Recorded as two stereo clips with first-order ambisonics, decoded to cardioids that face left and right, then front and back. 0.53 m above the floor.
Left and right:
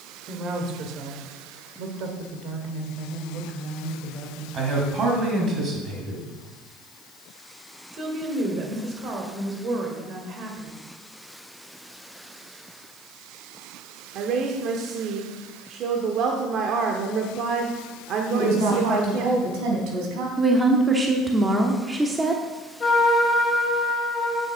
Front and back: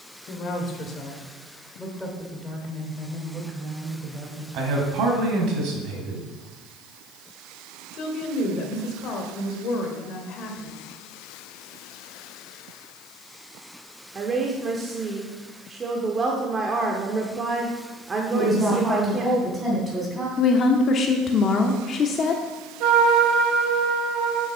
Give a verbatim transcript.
He roused herself, looked up at the darkening heaven, looked around at the darkness. I have partly anticipated. Sylvia knew that Missus Carleton was worried and unhappy. I raised my sleeve, showed the welt of my arm, and replied, I'm going to see if I can hold the tenant to his coffin. We hunt or shoot tomorrow, she said.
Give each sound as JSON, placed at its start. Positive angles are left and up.
{"t": 0.3, "sound": "a woman speaking", "azimuth_deg": -40, "distance_m": 2.0}
{"t": 4.5, "sound": "a man speaking", "azimuth_deg": -150, "distance_m": 3.5}
{"t": 7.9, "sound": "a woman speaking", "azimuth_deg": -35, "distance_m": 2.0}
{"t": 14.2, "sound": "a woman speaking", "azimuth_deg": -115, "distance_m": 1.0}
{"t": 18.3, "sound": "a woman speaking", "azimuth_deg": -100, "distance_m": 4.0}
{"t": 20.4, "sound": "a woman speaking", "azimuth_deg": -25, "distance_m": 0.9}
{"t": 22.8, "sound": "a trumpet", "azimuth_deg": 165, "distance_m": 3.5}